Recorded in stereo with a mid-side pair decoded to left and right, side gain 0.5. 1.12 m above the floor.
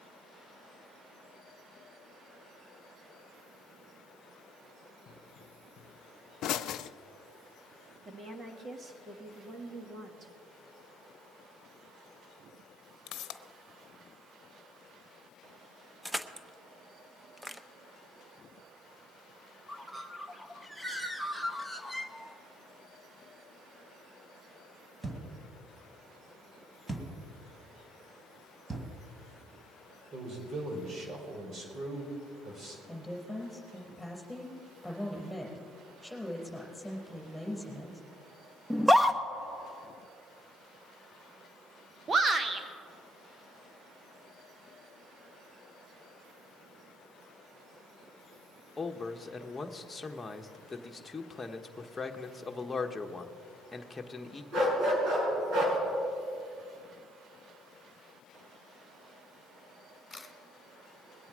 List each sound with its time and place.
5.1 s a pop: 65° left, 0.6 m
8.1 s a woman speaking: 40° right, 2 m
13.1 s a pop: 65° left, 0.9 m
16.1 s crushing: 10° right, 0.8 m
19.7 s a bird: 5° right, 1.1 m
25.0 s a thud: 25° right, 2.5 m
30.1 s a man speaking: 50° right, 4.5 m
32.9 s a woman speaking: straight ahead, 6 m
38.7 s a scream: 10° right, 1.4 m
42.1 s a shout: 40° right, 0.8 m
48.8 s a man speaking: 20° left, 1.2 m
54.5 s a dog barking: 55° right, 6.5 m
60.1 s a camera shutter: 15° left, 2.5 m